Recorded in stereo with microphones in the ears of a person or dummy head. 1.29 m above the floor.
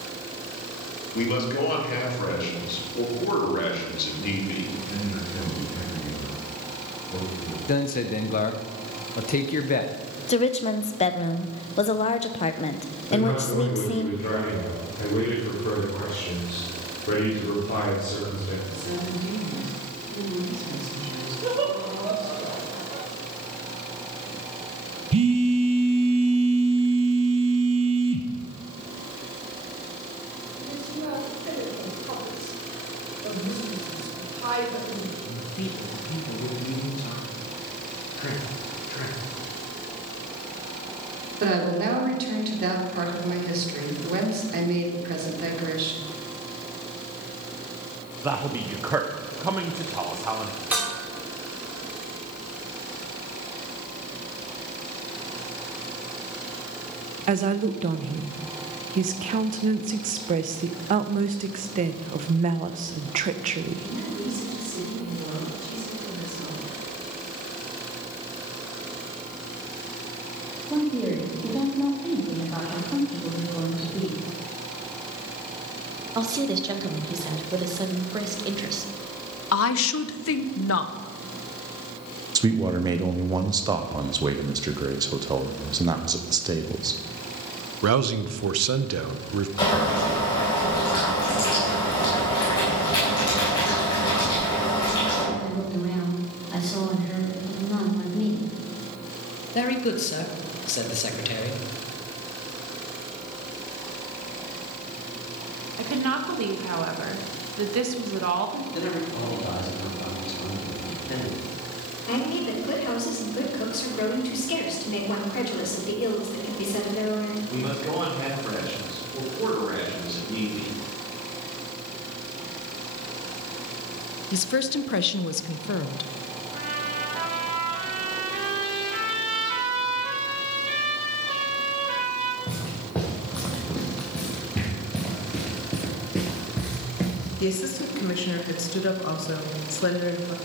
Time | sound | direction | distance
1.1 | a man speaking | 50° left (ahead or behind) | 3 m
4.9 | a man speaking | 25° left (ahead or behind) | 6 m
7.7 | a man speaking | 40° left (ahead or behind) | 0.7 m
10.3 | a woman speaking | 35° left (ahead or behind) | 0.5 m
13.1 | a man speaking | 45° left (ahead or behind) | 2.5 m
18.7 | a woman speaking | 70° right (ahead or behind) | 4.5 m
21.4 | laughter | 25° right (ahead or behind) | 6 m
25.1 | a phone buzzing | 30° right (ahead or behind) | 0.7 m
30.6 | a woman speaking | 60° right (ahead or behind) | 5.5 m
35.2 | a man speaking | 50° left (ahead or behind) | 1.2 m
41.4 | a woman speaking | 55° right (ahead or behind) | 3 m
48.2 | a man speaking | 15° right (ahead or behind) | 0.6 m
50.7 | dishes clattering | 10° right (ahead or behind) | 2.5 m
57.3 | a woman speaking | 35° right (ahead or behind) | 0.7 m
63.8 | a woman speaking | 55° right (ahead or behind) | 5 m
70.7 | a woman speaking | centre (ahead or behind) | 1.8 m
76.2 | a woman speaking | 25° right (ahead or behind) | 1.3 m
79.5 | a woman speaking | 70° left (ahead or behind) | 0.7 m
82.3 | a man speaking | 20° right (ahead or behind) | 0.7 m
87.8 | a man speaking | 85° right | 0.7 m
89.6 | boiling | 25° left (ahead or behind) | 4.5 m
95.3 | a woman speaking | centre (ahead or behind) | 3 m
99.5 | a man speaking | 45° left (ahead or behind) | 1.5 m
105.8 | a woman speaking | 80° right | 1.4 m
108.7 | a man speaking | 55° left (ahead or behind) | 3.5 m
112.1 | a woman speaking | 50° left (ahead or behind) | 3.5 m
117.5 | a man speaking | 20° right (ahead or behind) | 3.5 m
124.3 | a woman speaking | 65° left (ahead or behind) | 0.6 m
126.5 | a trumpet | 35° right (ahead or behind) | 3 m
132.5 | footsteps | 5° left (ahead or behind) | 3.5 m
137.4 | a woman speaking | 60° left (ahead or behind) | 1.3 m